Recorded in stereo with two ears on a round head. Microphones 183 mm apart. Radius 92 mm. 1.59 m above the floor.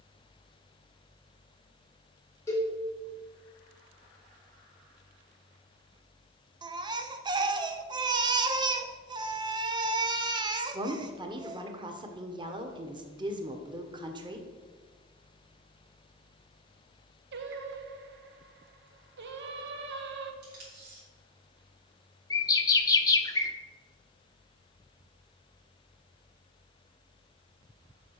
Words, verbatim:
Won't it be funny to run across something yellow in this dismal blue country?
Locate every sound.
2.5 s a cowbell: 15° left (ahead or behind), 4 m
6.6 s a baby crying: 25° right (ahead or behind), 0.7 m
10.7 s a woman speaking: 25° right (ahead or behind), 1.3 m
17.3 s singing: 65° right (ahead or behind), 1.0 m
20.4 s tape being pulled: 60° right (ahead or behind), 5 m
22.3 s a bird: 20° left (ahead or behind), 0.8 m